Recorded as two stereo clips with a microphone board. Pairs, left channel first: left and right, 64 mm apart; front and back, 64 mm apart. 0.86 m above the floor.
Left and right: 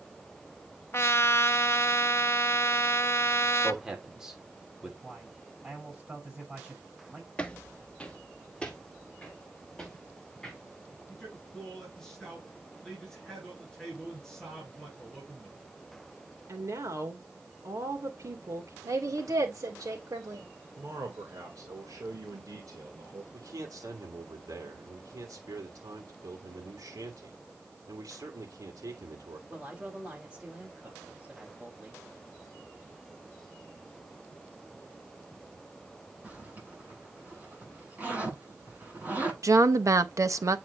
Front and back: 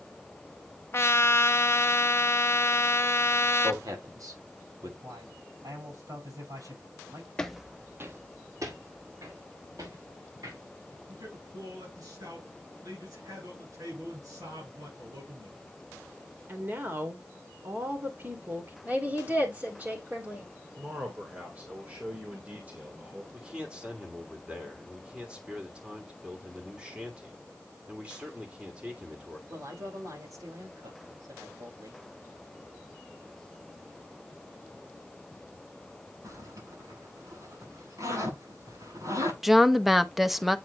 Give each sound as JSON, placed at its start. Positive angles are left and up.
{"t": 0.9, "sound": "a trumpet", "azimuth_deg": 45, "distance_m": 0.5}
{"t": 3.6, "sound": "a man speaking", "azimuth_deg": -170, "distance_m": 2.5}
{"t": 5.0, "sound": "a man speaking", "azimuth_deg": -165, "distance_m": 8.0}
{"t": 7.4, "sound": "footsteps", "azimuth_deg": 50, "distance_m": 0.9}
{"t": 11.1, "sound": "a man speaking", "azimuth_deg": 170, "distance_m": 5.5}
{"t": 16.5, "sound": "a woman speaking", "azimuth_deg": -125, "distance_m": 2.5}
{"t": 18.9, "sound": "a woman speaking", "azimuth_deg": -120, "distance_m": 3.0}
{"t": 20.8, "sound": "a man speaking", "azimuth_deg": -120, "distance_m": 2.5}
{"t": 23.3, "sound": "a man speaking", "azimuth_deg": -110, "distance_m": 3.0}
{"t": 29.5, "sound": "a woman speaking", "azimuth_deg": -160, "distance_m": 5.5}
{"t": 36.2, "sound": "a zipper", "azimuth_deg": -155, "distance_m": 6.5}
{"t": 39.4, "sound": "a woman speaking", "azimuth_deg": -95, "distance_m": 0.7}